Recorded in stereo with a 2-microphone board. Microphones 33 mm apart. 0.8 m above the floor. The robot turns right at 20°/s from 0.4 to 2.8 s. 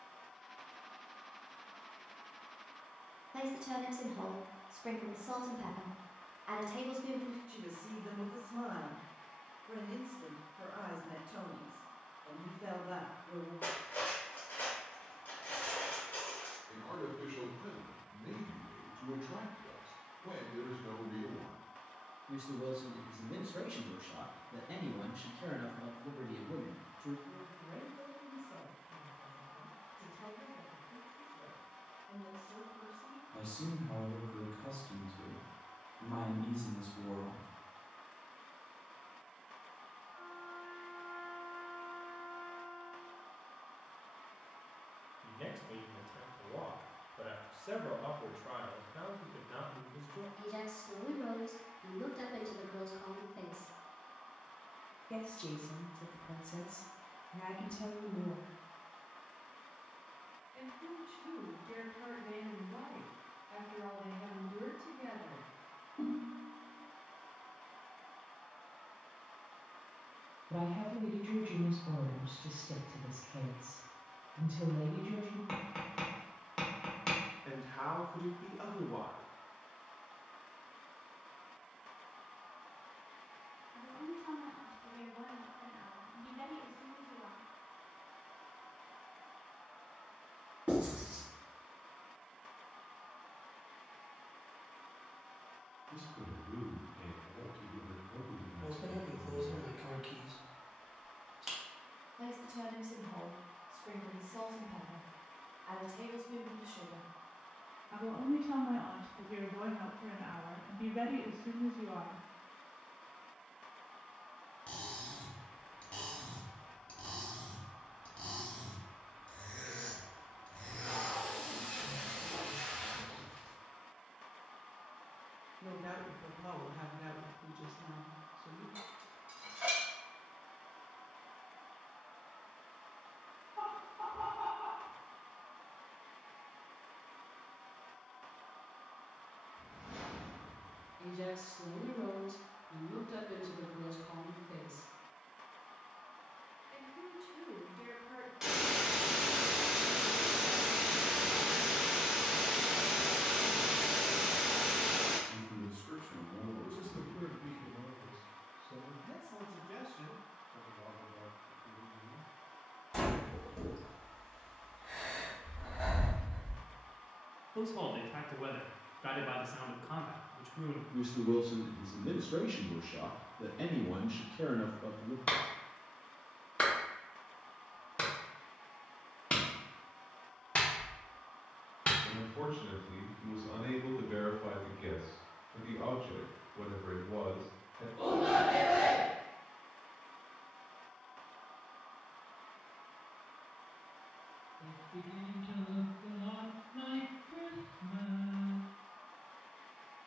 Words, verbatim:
Place the turnips in whole, sprinkle with salt and pepper. Add a tablespoonful. She received them with a smile. For an instant, her eyes met Tony's. Then he fell back, rewarded. An artificial predator may be made to attract ducks when there is no real one. Mister Wilson, it is the administration's wish that anyone should care enough about the liberty of women to... You're grateful insult, Colonel Pleasanton, to tell her the complete truth. And that Sir Percy... I seem, however, to have accustomed to it, and my uneasiness wore off. He next made an attempt to walk, but after several upward trials found he could not move his joints. Ajax slowly rose and looked up into the girl's calm face. Yes, Jason, said the princess, and I can tell you more. And who, too, dare part man and wife, after all they have endured together? But I have Lady Georgina's orders to stick to this case, until Lady Georgina... And how could it be otherwise? I will only tell my aunt that we are going out for an hour, and be ready as soon as you are. This put her mood, and I want to hear her closing the next Open up and close them like car keys. Place the turnips in whole, sprinkle with salt and pepper. Add a tablespoonful of sugar. I will only tell my aunt that we are going out for an hour, and be ready as soon as you are. No doubt your papa will have it out with you just now, so you... Ajax slowly rose and looked up into the girl's calm face. And who, too, dare part... From the description of one of those... Is this the third week in August, sir? An excellent suggestion, said the Wobblegard approvingly. Close hold, they attacked the weather, guided by the sound of combat, which grew in... Mister Wilson and his administration were shocked that anyone should care enough about the liberty... And unfortunately, he was unable to verify the guess, for the object, whatever it was, had... Will not be late! It's beginning to look a lot like Christmas.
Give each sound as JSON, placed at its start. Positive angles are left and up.
{"t": 3.3, "sound": "a woman speaking", "side_deg": -25, "distance_m": 0.5}
{"t": 7.5, "sound": "a woman speaking", "side_deg": -40, "distance_m": 1.2}
{"t": 13.6, "sound": "cutlery clinking", "side_deg": 75, "distance_m": 0.7}
{"t": 16.7, "sound": "a man speaking", "side_deg": -35, "distance_m": 1.1}
{"t": 22.3, "sound": "a man speaking", "side_deg": -45, "distance_m": 0.7}
{"t": 27.2, "sound": "a woman speaking", "side_deg": -45, "distance_m": 1.1}
{"t": 33.3, "sound": "a man speaking", "side_deg": 30, "distance_m": 1.4}
{"t": 40.1, "sound": "a trumpet", "side_deg": -40, "distance_m": 1.0}
{"t": 45.2, "sound": "a man speaking", "side_deg": -15, "distance_m": 0.6}
{"t": 50.4, "sound": "a woman speaking", "side_deg": 25, "distance_m": 0.6}
{"t": 55.1, "sound": "a woman speaking", "side_deg": 35, "distance_m": 0.6}
{"t": 60.5, "sound": "a woman speaking", "side_deg": -40, "distance_m": 1.2}
{"t": 66.0, "sound": "a ringtone", "side_deg": 60, "distance_m": 0.6}
{"t": 70.5, "sound": "a woman speaking", "side_deg": -55, "distance_m": 0.6}
{"t": 75.5, "sound": "tapping", "side_deg": 20, "distance_m": 0.8}
{"t": 77.5, "sound": "a man speaking", "side_deg": 0, "distance_m": 0.6}
{"t": 83.7, "sound": "a woman speaking", "side_deg": -20, "distance_m": 1.4}
{"t": 90.7, "sound": "writing", "side_deg": -45, "distance_m": 1.5}
{"t": 95.9, "sound": "a man speaking", "side_deg": -45, "distance_m": 1.3}
{"t": 98.6, "sound": "keys jangling", "side_deg": -10, "distance_m": 0.6}
{"t": 102.2, "sound": "a woman speaking", "side_deg": -40, "distance_m": 1.2}
{"t": 107.9, "sound": "a woman speaking", "side_deg": -25, "distance_m": 0.9}
{"t": 114.7, "sound": "cutlery clinking", "side_deg": 40, "distance_m": 0.6}
{"t": 120.6, "sound": "tape being pulled", "side_deg": 35, "distance_m": 0.8}
{"t": 125.6, "sound": "a woman speaking", "side_deg": -30, "distance_m": 0.7}
{"t": 128.8, "sound": "dishes clattering", "side_deg": -65, "distance_m": 1.0}
{"t": 133.6, "sound": "laughter", "side_deg": -40, "distance_m": 1.1}
{"t": 139.6, "sound": "a whoosh", "side_deg": -40, "distance_m": 1.6}
{"t": 141.0, "sound": "a woman speaking", "side_deg": 30, "distance_m": 1.0}
{"t": 146.7, "sound": "a woman speaking", "side_deg": -5, "distance_m": 0.6}
{"t": 148.4, "sound": "a hiss", "side_deg": -15, "distance_m": 0.6}
{"t": 155.3, "sound": "a man speaking", "side_deg": 45, "distance_m": 0.9}
{"t": 156.6, "sound": "a man speaking", "side_deg": 55, "distance_m": 0.9}
{"t": 159.0, "sound": "a man speaking", "side_deg": 10, "distance_m": 0.8}
{"t": 162.9, "sound": "breathing", "side_deg": 5, "distance_m": 1.1}
{"t": 167.6, "sound": "a man speaking", "side_deg": 5, "distance_m": 0.6}
{"t": 170.9, "sound": "a man speaking", "side_deg": -10, "distance_m": 1.0}
{"t": 175.3, "sound": "a clap", "side_deg": 40, "distance_m": 0.5}
{"t": 182.0, "sound": "a man speaking", "side_deg": -35, "distance_m": 1.5}
{"t": 187.9, "sound": "a shout", "side_deg": -5, "distance_m": 1.1}
{"t": 194.6, "sound": "singing", "side_deg": 30, "distance_m": 0.7}